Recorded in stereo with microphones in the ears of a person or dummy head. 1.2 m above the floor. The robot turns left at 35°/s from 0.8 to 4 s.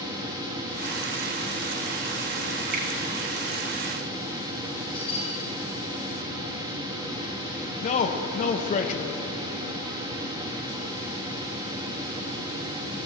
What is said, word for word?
No, no, Frederick.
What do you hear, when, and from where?
2.7 s a finger snap: 50° right (ahead or behind), 1.9 m; by 2.9 s 55° right (ahead or behind), 1.9 m
4.9 s a bell: 40° left (ahead or behind), 4.5 m
7.8 s a man speaking: 35° left (ahead or behind), 0.7 m